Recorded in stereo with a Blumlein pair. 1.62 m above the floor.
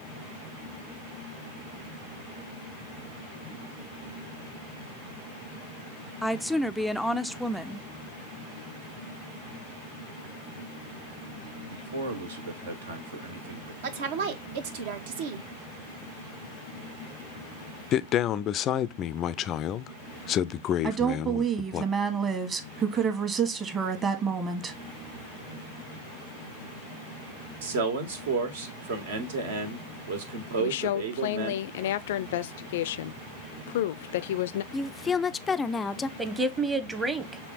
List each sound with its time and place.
6.2 s a woman speaking: straight ahead, 0.5 m
11.7 s a man speaking: 65° right, 1.5 m
13.8 s a woman speaking: 55° right, 1.3 m
17.9 s a man speaking: 30° left, 0.5 m
20.8 s a woman speaking: 25° right, 1.5 m
27.6 s a man speaking: 60° right, 1.8 m
30.6 s a woman speaking: 55° left, 0.5 m
34.7 s a woman speaking: 15° left, 0.5 m
36.2 s a woman speaking: 15° right, 1.1 m